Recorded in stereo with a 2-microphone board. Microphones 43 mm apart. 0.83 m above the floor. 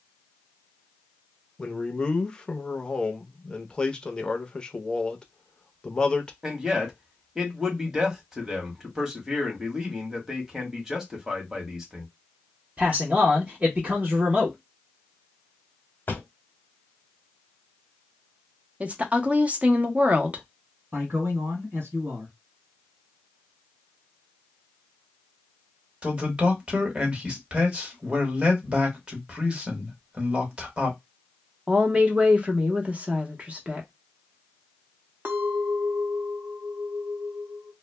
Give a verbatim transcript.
When removed from her home and placed on the artificial wallet, the mother... T- and yet, it would be death to them to persevere in believing that they can be justified by these things. Passing on, it becomes remote. It's the ugliest thing in the world. By going on as you are. So the doctor and his pets were led back to prison and locked up. All made way for me with a silent respect.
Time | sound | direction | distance
1.6 | a man speaking | 20° left (ahead or behind) | 0.6 m
6.4 | a man speaking | 15° right (ahead or behind) | 1.2 m
12.8 | a man speaking | 35° right (ahead or behind) | 0.7 m
16.1 | a drawer | 50° left (ahead or behind) | 0.8 m
18.8 | a woman speaking | 30° right (ahead or behind) | 0.6 m
20.9 | a man speaking | 60° right (ahead or behind) | 1.5 m
26.0 | a man speaking | 25° right (ahead or behind) | 1.2 m
31.7 | a woman speaking | 30° right (ahead or behind) | 0.8 m
35.2 | a clink | 50° right (ahead or behind) | 0.6 m